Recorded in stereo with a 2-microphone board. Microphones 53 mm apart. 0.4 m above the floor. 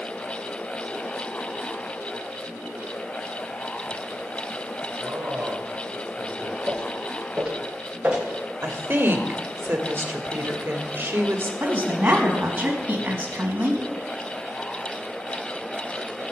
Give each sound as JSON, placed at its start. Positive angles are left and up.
{"t": 5.0, "sound": "a man speaking", "side_deg": -55, "distance_m": 5.5}
{"t": 6.7, "sound": "footsteps", "side_deg": -10, "distance_m": 7.5}
{"t": 8.6, "sound": "a woman speaking", "side_deg": -45, "distance_m": 1.7}
{"t": 11.6, "sound": "a woman speaking", "side_deg": -35, "distance_m": 3.5}